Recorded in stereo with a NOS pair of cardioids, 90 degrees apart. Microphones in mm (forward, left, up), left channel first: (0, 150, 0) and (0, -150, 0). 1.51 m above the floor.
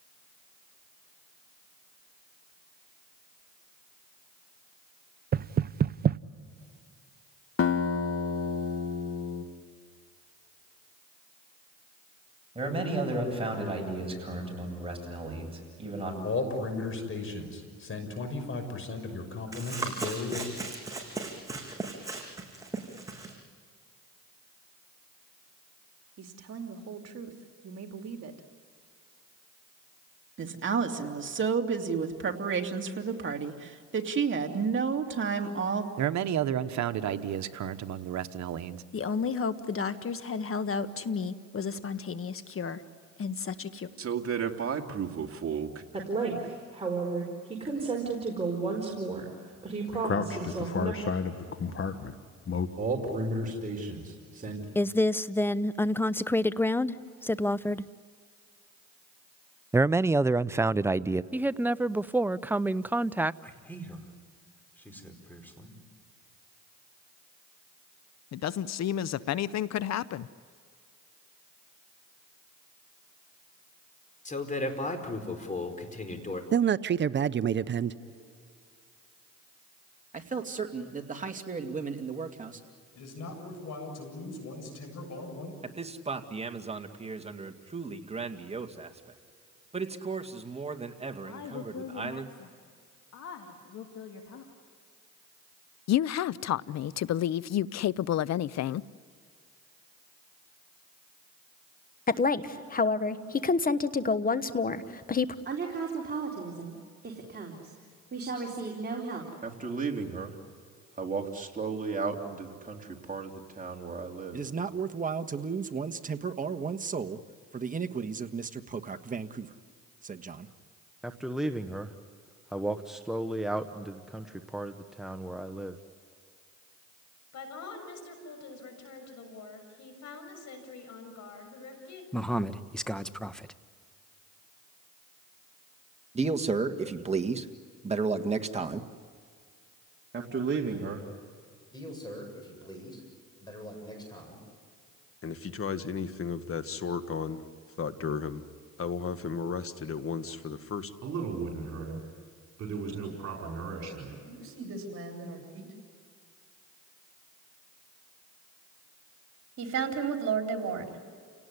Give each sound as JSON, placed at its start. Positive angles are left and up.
{"t": 5.3, "sound": "knocking", "azimuth_deg": -35, "distance_m": 0.5}
{"t": 7.6, "sound": "a guitar", "azimuth_deg": 50, "distance_m": 2.0}
{"t": 12.6, "sound": "a man speaking", "azimuth_deg": -20, "distance_m": 9.0}
{"t": 16.2, "sound": "a man speaking", "azimuth_deg": 45, "distance_m": 6.0}
{"t": 19.5, "sound": "running footsteps", "azimuth_deg": -10, "distance_m": 5.5}
{"t": 26.2, "sound": "a woman speaking", "azimuth_deg": -60, "distance_m": 2.5}
{"t": 30.4, "sound": "a woman speaking", "azimuth_deg": -40, "distance_m": 2.5}
{"t": 36.0, "sound": "a man speaking", "azimuth_deg": -70, "distance_m": 1.3}
{"t": 38.9, "sound": "a woman speaking", "azimuth_deg": 45, "distance_m": 1.6}
{"t": 44.0, "sound": "a man speaking", "azimuth_deg": -50, "distance_m": 2.5}
{"t": 45.9, "sound": "a woman speaking", "azimuth_deg": -20, "distance_m": 4.5}
{"t": 49.9, "sound": "a man speaking", "azimuth_deg": 45, "distance_m": 1.6}
{"t": 52.8, "sound": "a man speaking", "azimuth_deg": -25, "distance_m": 4.5}
{"t": 54.8, "sound": "a woman speaking", "azimuth_deg": 10, "distance_m": 0.6}
{"t": 59.7, "sound": "a man speaking", "azimuth_deg": -10, "distance_m": 0.5}
{"t": 61.3, "sound": "a woman speaking", "azimuth_deg": -5, "distance_m": 0.6}
{"t": 63.4, "sound": "a man speaking", "azimuth_deg": 5, "distance_m": 5.0}
{"t": 68.3, "sound": "a man speaking", "azimuth_deg": 60, "distance_m": 0.7}
{"t": 74.2, "sound": "a man speaking", "azimuth_deg": 25, "distance_m": 4.5}
{"t": 76.5, "sound": "a man speaking", "azimuth_deg": -40, "distance_m": 0.7}
{"t": 80.1, "sound": "a man speaking", "azimuth_deg": -25, "distance_m": 2.5}
{"t": 82.9, "sound": "a man speaking", "azimuth_deg": 60, "distance_m": 8.0}
{"t": 85.6, "sound": "a man speaking", "azimuth_deg": -20, "distance_m": 2.5}
{"t": 91.3, "sound": "a woman speaking", "azimuth_deg": 65, "distance_m": 2.5}
{"t": 95.9, "sound": "a woman speaking", "azimuth_deg": 60, "distance_m": 0.6}
{"t": 102.1, "sound": "a woman speaking", "azimuth_deg": 30, "distance_m": 1.2}
{"t": 105.5, "sound": "a woman speaking", "azimuth_deg": -35, "distance_m": 4.0}
{"t": 109.4, "sound": "a man speaking", "azimuth_deg": -25, "distance_m": 3.5}
{"t": 114.3, "sound": "a man speaking", "azimuth_deg": -30, "distance_m": 1.3}
{"t": 121.0, "sound": "a man speaking", "azimuth_deg": 0, "distance_m": 1.2}
{"t": 127.3, "sound": "a woman speaking", "azimuth_deg": 65, "distance_m": 6.5}
{"t": 132.1, "sound": "a man speaking", "azimuth_deg": 0, "distance_m": 1.2}
{"t": 136.2, "sound": "a man speaking", "azimuth_deg": -20, "distance_m": 1.8}
{"t": 140.1, "sound": "a man speaking", "azimuth_deg": -35, "distance_m": 2.5}
{"t": 141.7, "sound": "a man speaking", "azimuth_deg": 15, "distance_m": 8.0}
{"t": 145.2, "sound": "a man speaking", "azimuth_deg": 45, "distance_m": 1.6}
{"t": 151.0, "sound": "a man speaking", "azimuth_deg": -60, "distance_m": 5.5}
{"t": 154.2, "sound": "a man speaking", "azimuth_deg": -45, "distance_m": 8.0}
{"t": 159.6, "sound": "a woman speaking", "azimuth_deg": -60, "distance_m": 4.0}